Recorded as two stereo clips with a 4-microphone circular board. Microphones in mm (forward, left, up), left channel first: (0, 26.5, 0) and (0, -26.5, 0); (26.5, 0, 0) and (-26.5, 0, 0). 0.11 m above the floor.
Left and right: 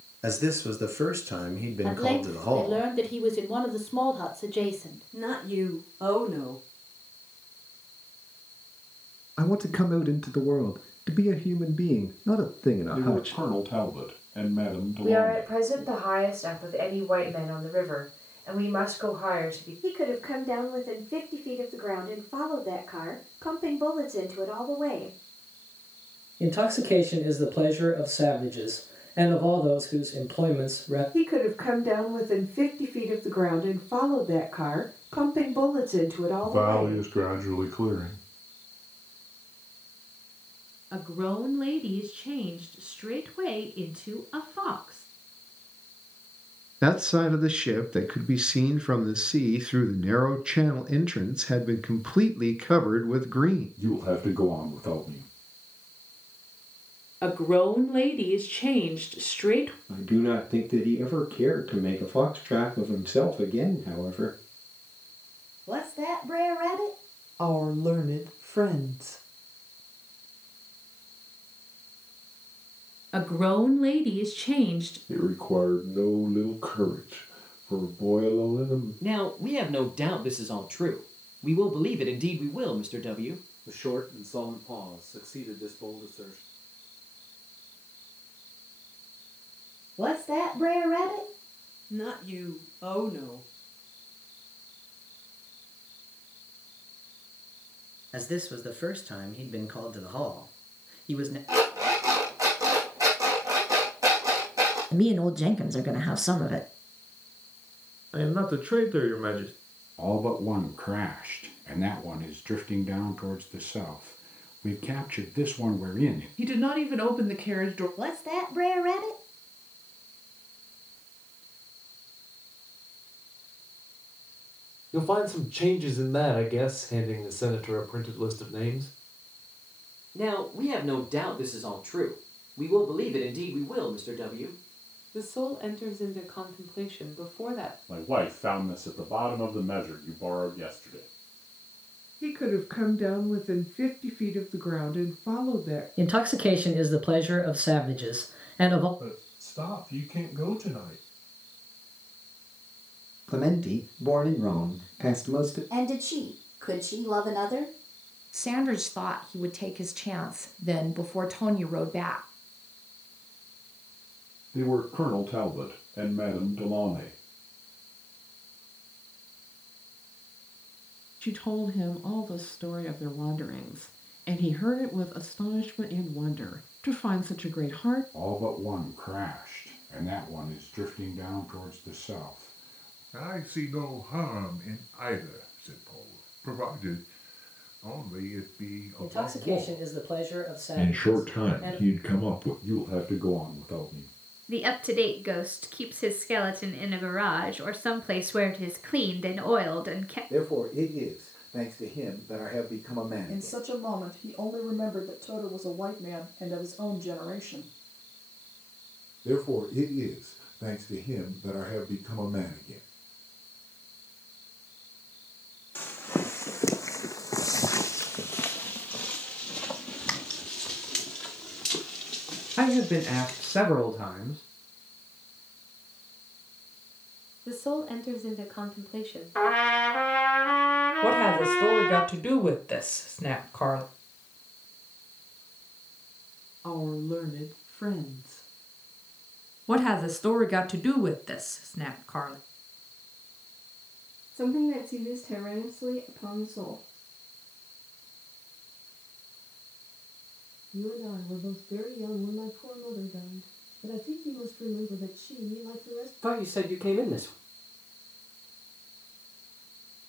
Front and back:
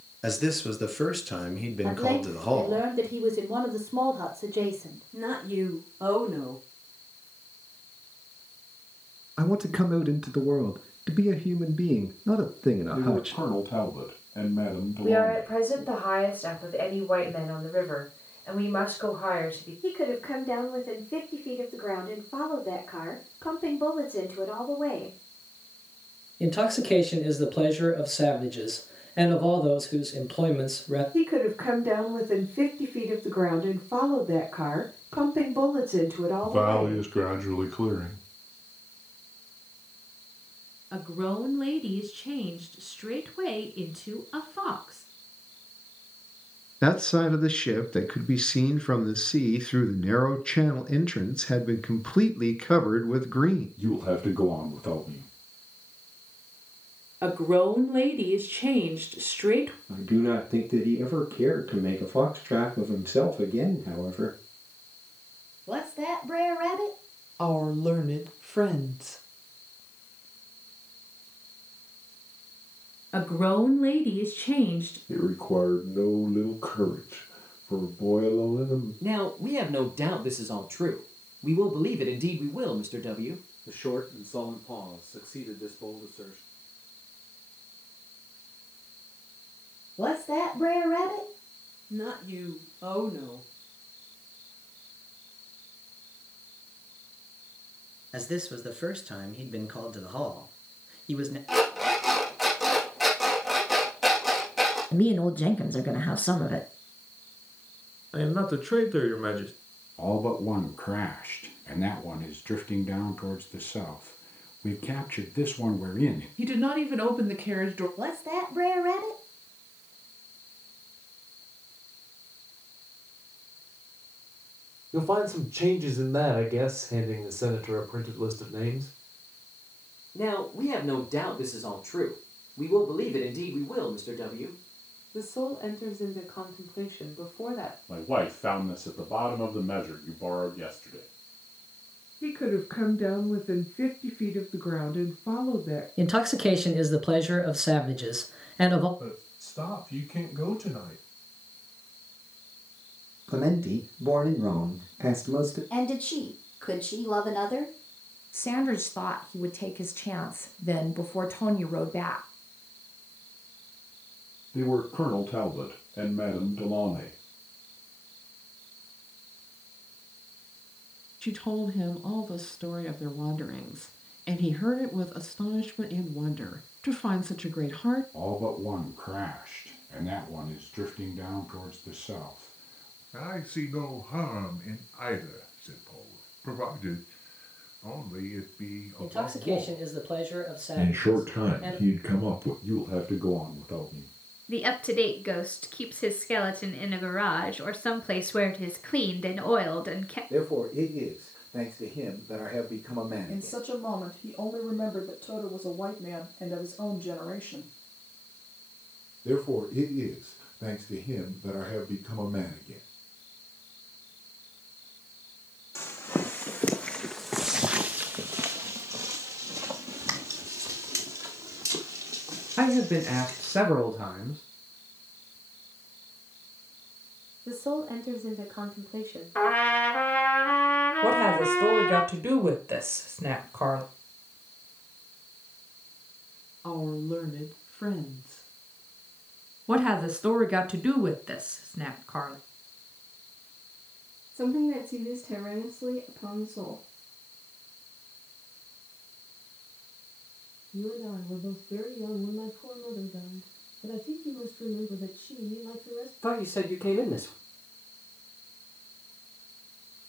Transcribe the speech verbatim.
as this was the first time he'd been At called length, to the hall. I learned that he was in one of the small huts adjacent. Not you. Oh, no. I want to come out into the world, to be a human being, not a thing in a hut. They were Colonel Talbot and Madame Delorme. We are at present the highest up of any white men on the river, and we must go higher to be... He could have come down within fifty feet of the ground and followed that car, pumping bullets into it all the way. Intoxication is the pleasure of savages, and of all those whose employments... He could have come down within fifty feet of the ground and followed that car, pumping bullets into it all the way. The valley is gradually clearing. A grown lady is changed straightway into a fox. That side of the ship that could be seen from the sea through the narrow channel entrance had been completely covered with green. You'll have to go on without me. A grown lady is changed straight... I do not think that he ever cared to make a fox trap of himself again, however. What's that, Brer Rabbit? Our learned friends. A grown lady is changed. It required no little courage for a boy alone in them. Now, we have no doubt this is all true. We will believe it, indeed we will, Mister W. A short and solemn pause succeeded this bold assertion. What's that, Brer Rabbit? Not you. Oh, no. As this was the first time he'd been called to the hall, he was... Ne Me and old Jenkins are going to have some of it. I am not a traitor, Your Majesty. All but one crashed, and that one is drifting down towards the south. We've captured this one we're in. He did not even open the carriage door. What's that, Brer Rabbit? You'll find some changes in that, I guess, handing the senator a printed list of names. Now, we have no doubt this is all true. We will believe it, indeed we will, Mister W. The soul enters into contemplation before that. My wife found this at the bottom of the measure you borrowed yesterday. He could have come down within fifty feet of the ground and followed that. Intoxication is the pleasure of savages, and of all... But stop, you can't go tonight. Clementi, born in Rome, passed most of... And did she? Could she love another? Sanders thought he would take his chance, then, before Tonya rode back. They were Colonel Talbot and Madame Delorme. She told him all the story of their wanderings, and he heard it with astonishment and wonder, to find such a great heart. All but one crashed, and that one is drifting down towards the south. I see no harm in either, said Paul, provided only it be... Intoxication is the pleasure of sadness. In a short time, and he'd come up with, you'll have to go on without me. The up-to-date ghost keeps his skeleton in a garage or someplace where it is cleaned and oiled and kept. Therefore, it is, thanks to him, that I have become a man. In again. Such a moment, he only remembered that Toto was a white man and of his own generation. Therefore, it is, thanks to him, that I have become a man again. I have been asked several times. The soul enters into contemplation. What has the story got to do with this? Snapped Carl. Our learned friends. What has the story got to do with this? Snapped Carly. Something that seizes tyrannously upon the soul. You and I were both very young when my poor mother died, but I think you must remember that she, like the rest... I thought you said you came in this one.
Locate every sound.
0.2 s a man speaking: 95° right, 2 m
1.8 s a woman speaking: 175° left, 3.5 m
5.1 s a woman speaking: 140° right, 3.5 m
9.4 s a man speaking: 130° left, 1.1 m
12.9 s a man speaking: 10° left, 4 m
15.0 s a woman speaking: 55° right, 5.5 m
19.8 s a woman speaking: 50° right, 5.5 m
26.4 s a man speaking: 85° right, 3 m
31.1 s a woman speaking: 140° right, 5 m
36.4 s a man speaking: 95° right, 2.5 m
40.9 s a woman speaking: 100° right, 1.3 m
46.8 s a man speaking: 45° right, 1.1 m
53.8 s a man speaking: 115° right, 3.5 m
57.2 s a woman speaking: 150° left, 1.9 m
59.9 s a man speaking: 145° right, 4 m
65.7 s a woman speaking: 115° right, 3 m
67.4 s a woman speaking: 100° right, 2.5 m
73.1 s a woman speaking: 5° left, 1.7 m
75.1 s a man speaking: 35° right, 4 m
79.0 s a man speaking: 155° right, 2 m
83.7 s a man speaking: 60° right, 4.5 m
90.0 s a woman speaking: 30° right, 2.5 m
91.9 s a woman speaking: 175° right, 2.5 m
98.1 s a man speaking: 130° right, 1.7 m
101.5 s an alarm clock: 90° right, 4 m
104.9 s a woman speaking: 10° right, 1.2 m
108.1 s a man speaking: 90° right, 1.3 m
110.0 s a man speaking: 35° right, 1.9 m
116.4 s a woman speaking: 145° right, 2 m
118.0 s a woman speaking: 165° right, 1.8 m
124.9 s a man speaking: straight behind, 4 m
130.2 s a man speaking: 25° right, 4 m
135.1 s a woman speaking: straight ahead, 3 m
137.9 s a man speaking: 60° right, 3.5 m
142.2 s a woman speaking: 10° right, 1.4 m
146.0 s a man speaking: 115° right, 1.1 m
149.0 s a man speaking: 90° right, 4.5 m
153.3 s a man speaking: 165° right, 2.5 m
155.7 s a woman speaking: 65° right, 3.5 m
158.3 s a woman speaking: 10° right, 1.5 m
164.5 s a man speaking: 45° right, 3 m
171.2 s a woman speaking: 60° left, 1.2 m
178.1 s a man speaking: 115° right, 3 m
183.1 s a man speaking: 50° right, 1.8 m
189.0 s a man speaking: 120° right, 3.5 m
190.8 s a man speaking: 155° left, 3.5 m
192.6 s a man speaking: 130° right, 1.7 m
194.5 s a woman speaking: 50° right, 1.3 m
200.3 s a man speaking: 135° right, 5 m
203.3 s a woman speaking: 55° right, 5 m
209.2 s a man speaking: 125° right, 3.5 m
215.8 s footsteps: 35° left, 1.1 m; by 223.6 s 175° left, 3.5 m
222.6 s a man speaking: 145° right, 1.7 m
227.5 s a woman speaking: straight behind, 3 m
229.3 s a trumpet: 25° left, 2 m
231.0 s a woman speaking: 155° left, 2.5 m
236.6 s a woman speaking: 40° left, 1.5 m
239.7 s a woman speaking: 175° left, 1.4 m
244.3 s a woman speaking: 140° right, 1.8 m
250.7 s a woman speaking: 55° right, 5 m
256.2 s a man speaking: 40° right, 5 m